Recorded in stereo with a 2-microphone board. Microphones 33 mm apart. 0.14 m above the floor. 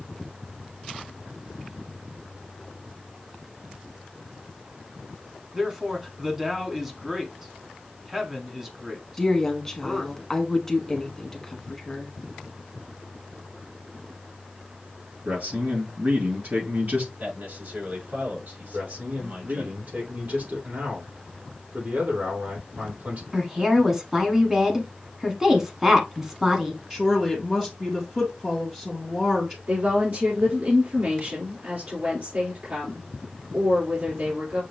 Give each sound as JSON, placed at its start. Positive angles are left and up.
{"t": 5.5, "sound": "a man speaking", "side_deg": -15, "distance_m": 1.1}
{"t": 9.2, "sound": "a woman speaking", "side_deg": 10, "distance_m": 1.0}
{"t": 15.2, "sound": "a man speaking", "side_deg": -65, "distance_m": 3.0}
{"t": 17.2, "sound": "a man speaking", "side_deg": -70, "distance_m": 4.5}
{"t": 18.7, "sound": "a man speaking", "side_deg": -65, "distance_m": 3.5}
{"t": 23.3, "sound": "a woman speaking", "side_deg": -15, "distance_m": 1.2}
{"t": 26.9, "sound": "a woman speaking", "side_deg": -10, "distance_m": 1.5}
{"t": 29.7, "sound": "a woman speaking", "side_deg": -65, "distance_m": 2.5}